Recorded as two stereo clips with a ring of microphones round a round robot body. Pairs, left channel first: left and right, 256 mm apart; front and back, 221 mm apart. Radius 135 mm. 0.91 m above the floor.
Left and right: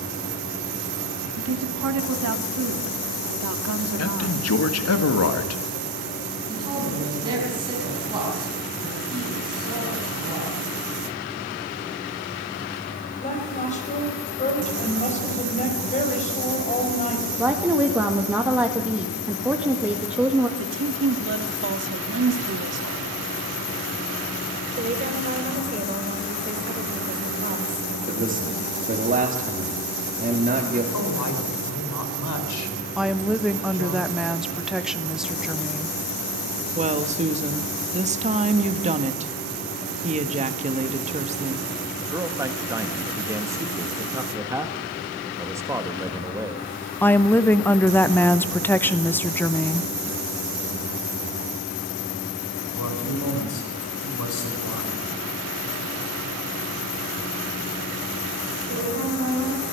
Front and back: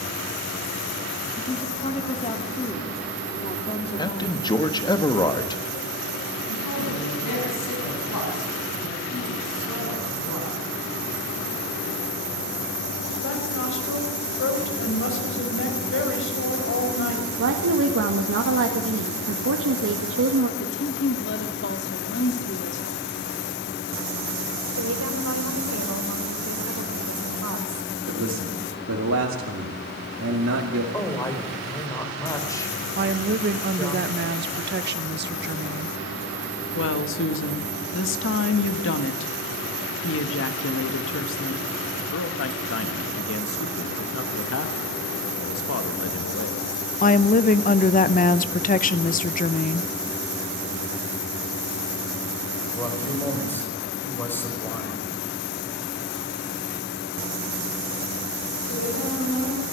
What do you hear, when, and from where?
1.4 s a woman speaking: 65° right, 1.9 m
4.0 s a man speaking: 70° left, 1.6 m
6.5 s a man speaking: 15° right, 7 m
13.2 s a woman speaking: 25° left, 6 m
17.4 s a woman speaking: 175° right, 1.6 m
20.6 s a woman speaking: 45° right, 1.7 m
24.8 s a woman speaking: 150° right, 3.5 m
28.1 s a man speaking: 145° right, 2.5 m
30.9 s a woman speaking: 75° left, 4 m
33.0 s a woman speaking: 175° right, 1.0 m
36.8 s a woman speaking: 30° right, 1.5 m
42.1 s a man speaking: 10° right, 1.2 m
47.0 s a woman speaking: 10° left, 0.8 m
52.8 s a man speaking: 80° left, 5.5 m
58.7 s a woman speaking: 45° right, 5.5 m